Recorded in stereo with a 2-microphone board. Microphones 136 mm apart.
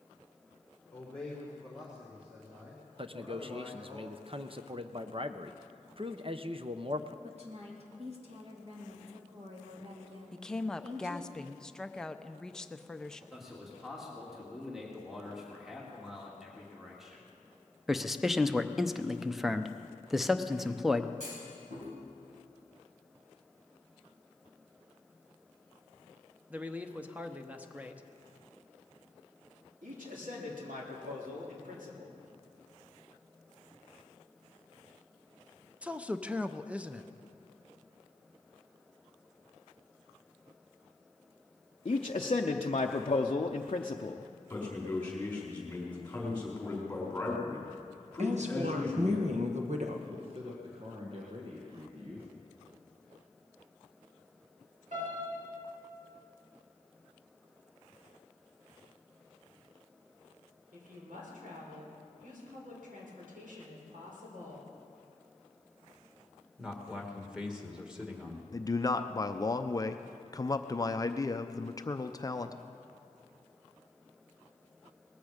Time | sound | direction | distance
0.9 | a man speaking | 15° left (ahead or behind) | 1.9 m
3.0 | a man speaking | 40° right (ahead or behind) | 0.7 m
7.2 | a woman speaking | 50° right (ahead or behind) | 2.5 m
10.3 | a woman speaking | 5° left (ahead or behind) | 0.6 m
13.3 | a man speaking | 5° right (ahead or behind) | 2.5 m
17.9 | a man speaking | centre (ahead or behind) | 0.7 m
21.2 | a clunk | 80° right | 5 m
26.5 | a man speaking | 10° right (ahead or behind) | 1.0 m
29.8 | a man speaking | 80° right | 3 m
35.8 | a man speaking | 10° right (ahead or behind) | 0.7 m
41.9 | a man speaking | 45° left (ahead or behind) | 0.6 m
44.5 | a man speaking | 10° left (ahead or behind) | 4.5 m
48.2 | a woman speaking | 60° right (ahead or behind) | 1.1 m
50.1 | a man speaking | 45° right (ahead or behind) | 1.7 m
54.9 | a piano | 75° right (ahead or behind) | 7.5 m
60.7 | a woman speaking | 85° right | 5 m
66.6 | a man speaking | 5° right (ahead or behind) | 2.0 m
68.5 | a man speaking | 25° left (ahead or behind) | 0.6 m